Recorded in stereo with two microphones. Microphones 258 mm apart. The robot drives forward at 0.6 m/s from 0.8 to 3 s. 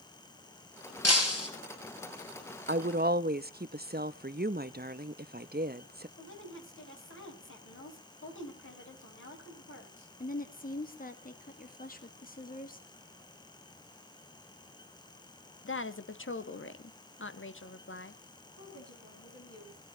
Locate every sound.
1.0 s breaking glass: 70° left (ahead or behind), 3 m; by 1.5 s 65° left (ahead or behind), 3.5 m
2.7 s a woman speaking: 40° right (ahead or behind), 0.7 m; by 6.1 s 35° right (ahead or behind), 0.7 m
6.2 s a woman speaking: 50° left (ahead or behind), 4 m
10.2 s a woman speaking: 35° left (ahead or behind), 1.4 m
15.7 s a woman speaking: 50° left (ahead or behind), 1.0 m
18.6 s a woman speaking: 85° left, 5.5 m